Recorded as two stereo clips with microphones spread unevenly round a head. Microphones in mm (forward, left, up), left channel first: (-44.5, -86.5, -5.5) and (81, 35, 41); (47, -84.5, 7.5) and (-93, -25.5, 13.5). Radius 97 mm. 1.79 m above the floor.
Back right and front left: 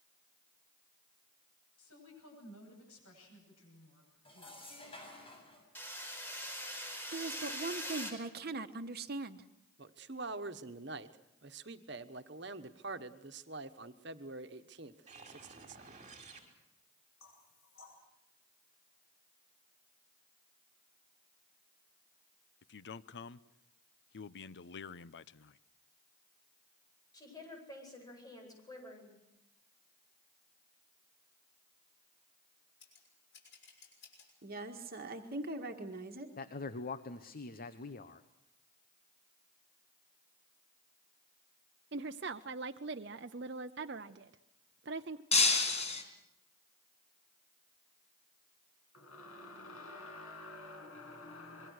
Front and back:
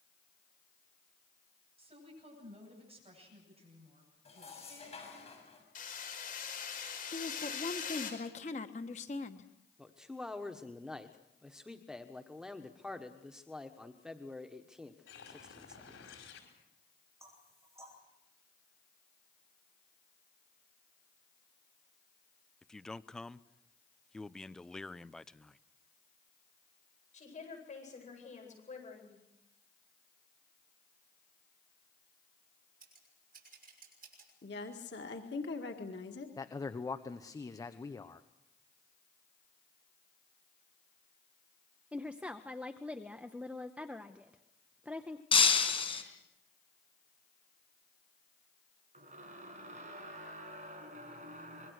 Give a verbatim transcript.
So we call the mode of expression of the dream work. There is but one thing that I cannot understand. About two hours in the night, my sweet babe, like a lamb, departed this life on February eighteenth, sixteen seventy. If you don't come, he will be in delirium by tonight. She hid her face in her hands, quivering. Yes, uh, I think I recognize it. That other who walked on the sea is as we are. In herself, I like Lydia as little as ever I did. But I think...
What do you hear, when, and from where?
1.8 s a woman speaking: 150° right, 9.5 m
4.2 s dishes clattering: 70° right, 7.5 m
5.8 s hammering: 55° right, 5 m
7.1 s a woman speaking: 35° left, 1.2 m
9.8 s a man speaking: 70° left, 1.2 m
15.1 s a whoosh: 5° right, 5.5 m
17.2 s knocking: 130° right, 8.5 m
22.6 s a man speaking: 110° right, 0.8 m
27.1 s a woman speaking: 65° right, 8.5 m
32.8 s scissors: 175° right, 6.5 m
34.4 s a woman speaking: 15° left, 1.8 m
36.4 s a man speaking: 90° right, 1.1 m
41.9 s a woman speaking: 75° left, 0.6 m
45.3 s breaking glass: 75° right, 3.5 m
48.9 s a squeak: 165° right, 5 m